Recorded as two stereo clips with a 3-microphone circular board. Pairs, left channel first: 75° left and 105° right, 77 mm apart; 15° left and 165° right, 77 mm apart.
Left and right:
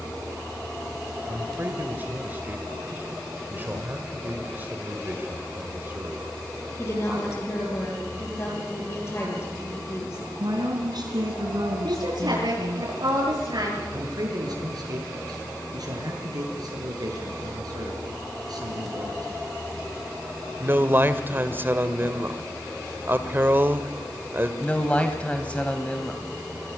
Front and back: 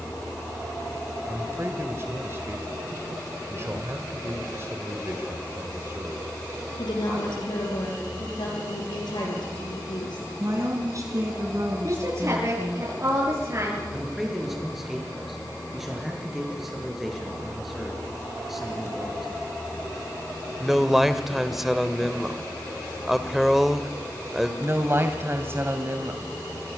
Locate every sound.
1.3 s a man speaking: 145° right, 1.6 m
6.8 s a woman speaking: 20° left, 7 m
10.4 s a woman speaking: 125° right, 3 m
11.8 s a woman speaking: 115° right, 8.5 m
13.9 s a man speaking: 80° right, 6 m
20.6 s a man speaking: 80° right, 1.3 m
24.6 s a man speaking: 145° left, 1.8 m